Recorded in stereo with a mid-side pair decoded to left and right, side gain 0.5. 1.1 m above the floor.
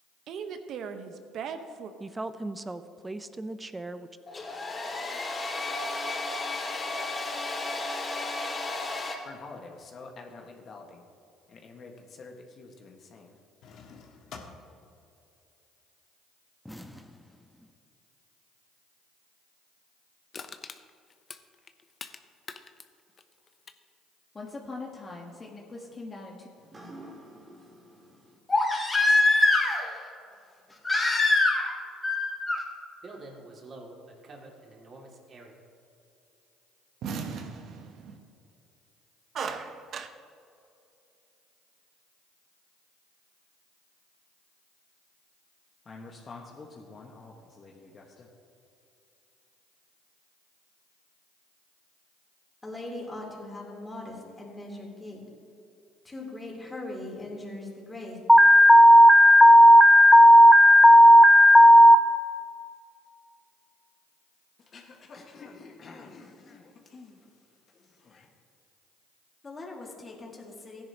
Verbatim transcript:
Aimed it there in his bed, for he felt himself placed in the chair which... Her holiday was so evidently developing, and Amory had considered that he was doing the same. Once upon a time, Saint Nicholas came down into... The building was low, but covered an enormous area. I am responsible to one always, Lady Augusta. A lady ought to have a modest and measured gait. Too great hurry injures the grace. The letter was taken to the city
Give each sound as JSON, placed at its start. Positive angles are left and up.
{"t": 0.3, "sound": "a woman speaking", "azimuth_deg": -65, "distance_m": 1.0}
{"t": 2.0, "sound": "a woman speaking", "azimuth_deg": -20, "distance_m": 0.6}
{"t": 4.3, "sound": "a hair dryer", "azimuth_deg": 30, "distance_m": 4.5}
{"t": 9.2, "sound": "a man speaking", "azimuth_deg": 45, "distance_m": 1.5}
{"t": 13.6, "sound": "a drawer", "azimuth_deg": 65, "distance_m": 1.4}
{"t": 16.6, "sound": "an explosion", "azimuth_deg": 0, "distance_m": 0.9}
{"t": 20.3, "sound": "crushing", "azimuth_deg": 35, "distance_m": 0.7}
{"t": 24.4, "sound": "a woman speaking", "azimuth_deg": 25, "distance_m": 1.4}
{"t": 26.6, "sound": "dripping", "azimuth_deg": -25, "distance_m": 1.8}
{"t": 28.5, "sound": "a baby crying", "azimuth_deg": 15, "distance_m": 3.0}
{"t": 33.0, "sound": "a man speaking", "azimuth_deg": -45, "distance_m": 2.5}
{"t": 37.0, "sound": "an explosion", "azimuth_deg": -65, "distance_m": 1.0}
{"t": 39.4, "sound": "a squeak", "azimuth_deg": -50, "distance_m": 0.7}
{"t": 45.9, "sound": "a man speaking", "azimuth_deg": 35, "distance_m": 1.3}
{"t": 52.6, "sound": "a woman speaking", "azimuth_deg": 15, "distance_m": 3.5}
{"t": 58.3, "sound": "an alarm", "azimuth_deg": 0, "distance_m": 0.6}
{"t": 64.6, "sound": "throat clearing", "azimuth_deg": 45, "distance_m": 1.6}
{"t": 69.4, "sound": "a woman speaking", "azimuth_deg": 20, "distance_m": 2.0}